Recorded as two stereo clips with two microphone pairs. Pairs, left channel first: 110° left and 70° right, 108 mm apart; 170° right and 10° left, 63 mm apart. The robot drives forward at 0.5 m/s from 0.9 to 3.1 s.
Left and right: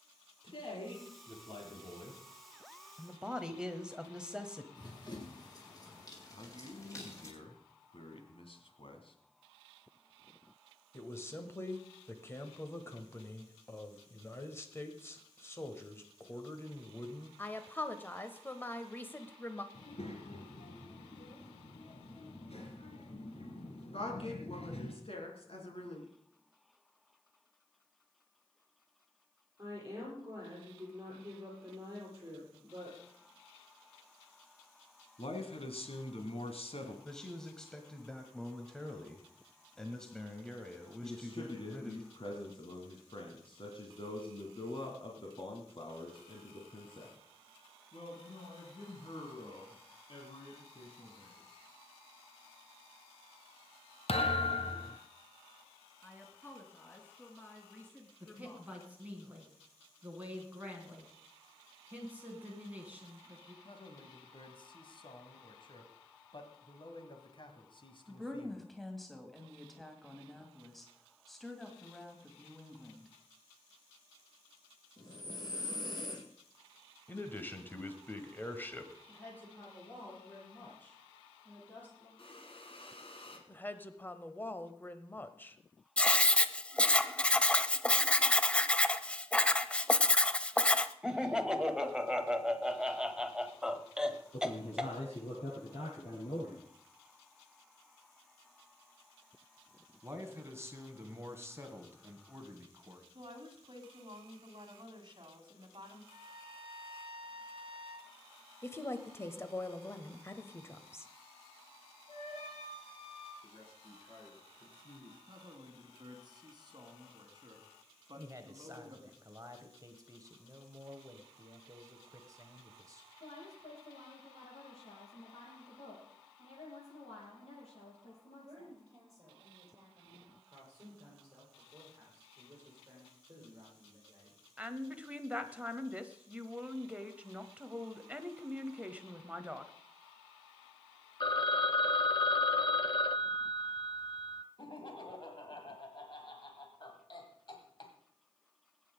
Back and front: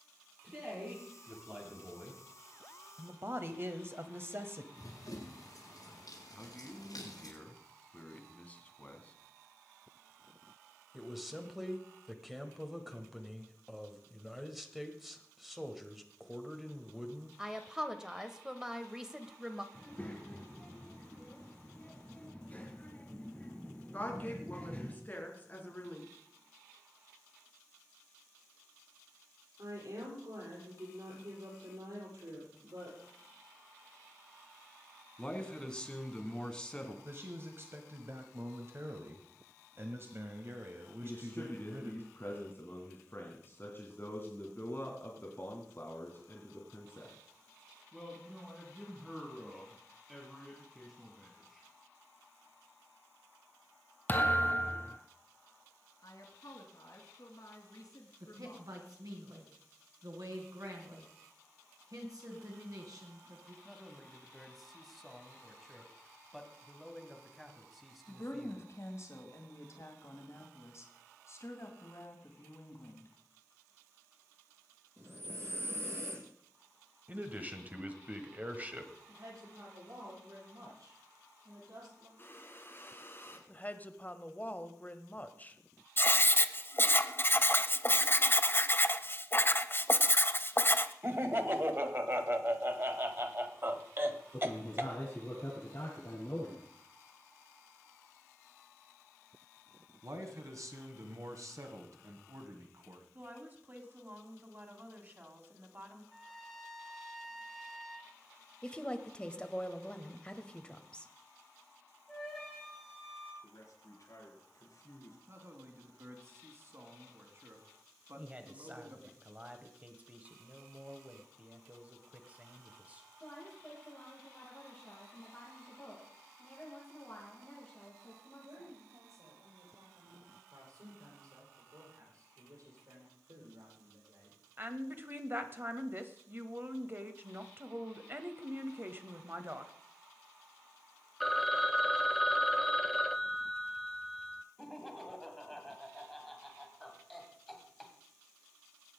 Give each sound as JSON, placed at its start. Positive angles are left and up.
{"t": 0.4, "sound": "a man speaking", "azimuth_deg": 70, "distance_m": 7.0}
{"t": 3.0, "sound": "a man speaking", "azimuth_deg": 5, "distance_m": 1.3}
{"t": 4.8, "sound": "running footsteps", "azimuth_deg": 155, "distance_m": 4.5}
{"t": 6.3, "sound": "a man speaking", "azimuth_deg": 125, "distance_m": 2.0}
{"t": 10.9, "sound": "a man speaking", "azimuth_deg": 95, "distance_m": 1.6}
{"t": 17.4, "sound": "a woman speaking", "azimuth_deg": 80, "distance_m": 1.0}
{"t": 19.7, "sound": "a child speaking", "azimuth_deg": 120, "distance_m": 2.5}
{"t": 23.9, "sound": "a woman speaking", "azimuth_deg": 125, "distance_m": 3.5}
{"t": 29.6, "sound": "a woman speaking", "azimuth_deg": -10, "distance_m": 8.0}
{"t": 35.2, "sound": "a man speaking", "azimuth_deg": 115, "distance_m": 2.0}
{"t": 37.0, "sound": "a man speaking", "azimuth_deg": 30, "distance_m": 1.3}
{"t": 41.0, "sound": "a man speaking", "azimuth_deg": 140, "distance_m": 2.0}
{"t": 47.9, "sound": "a man speaking", "azimuth_deg": 100, "distance_m": 2.5}
{"t": 54.1, "sound": "a thud", "azimuth_deg": 130, "distance_m": 1.4}
{"t": 56.0, "sound": "a woman speaking", "azimuth_deg": 180, "distance_m": 3.0}
{"t": 58.2, "sound": "a man speaking", "azimuth_deg": 0, "distance_m": 3.5}
{"t": 63.6, "sound": "a man speaking", "azimuth_deg": 100, "distance_m": 1.9}
{"t": 68.1, "sound": "a woman speaking", "azimuth_deg": -165, "distance_m": 2.0}
{"t": 75.0, "sound": "breathing", "azimuth_deg": 60, "distance_m": 2.5}
{"t": 77.1, "sound": "a man speaking", "azimuth_deg": 55, "distance_m": 1.4}
{"t": 79.1, "sound": "a woman speaking", "azimuth_deg": 35, "distance_m": 8.5}
{"t": 82.2, "sound": "breathing", "azimuth_deg": 135, "distance_m": 2.0}
{"t": 83.5, "sound": "a woman speaking", "azimuth_deg": 160, "distance_m": 1.0}
{"t": 86.0, "sound": "writing", "azimuth_deg": 180, "distance_m": 0.6}
{"t": 91.0, "sound": "laughter", "azimuth_deg": 5, "distance_m": 1.1}
{"t": 94.3, "sound": "a man speaking", "azimuth_deg": 120, "distance_m": 7.5}
{"t": 100.0, "sound": "a man speaking", "azimuth_deg": -10, "distance_m": 1.9}
{"t": 103.2, "sound": "a woman speaking", "azimuth_deg": -40, "distance_m": 2.5}
{"t": 106.1, "sound": "a trumpet", "azimuth_deg": -80, "distance_m": 1.8}
{"t": 108.6, "sound": "a woman speaking", "azimuth_deg": 135, "distance_m": 1.2}
{"t": 112.1, "sound": "a flute", "azimuth_deg": 95, "distance_m": 6.0}
{"t": 113.4, "sound": "a man speaking", "azimuth_deg": 155, "distance_m": 4.5}
{"t": 115.3, "sound": "a man speaking", "azimuth_deg": -30, "distance_m": 2.5}
{"t": 118.2, "sound": "a man speaking", "azimuth_deg": -40, "distance_m": 1.2}
{"t": 123.2, "sound": "a woman speaking", "azimuth_deg": 115, "distance_m": 7.5}
{"t": 128.3, "sound": "a woman speaking", "azimuth_deg": -15, "distance_m": 8.5}
{"t": 130.5, "sound": "a man speaking", "azimuth_deg": -10, "distance_m": 9.5}
{"t": 134.6, "sound": "a woman speaking", "azimuth_deg": -5, "distance_m": 1.0}
{"t": 141.2, "sound": "a phone ringing", "azimuth_deg": 105, "distance_m": 0.7}
{"t": 144.6, "sound": "laughter", "azimuth_deg": 100, "distance_m": 1.6}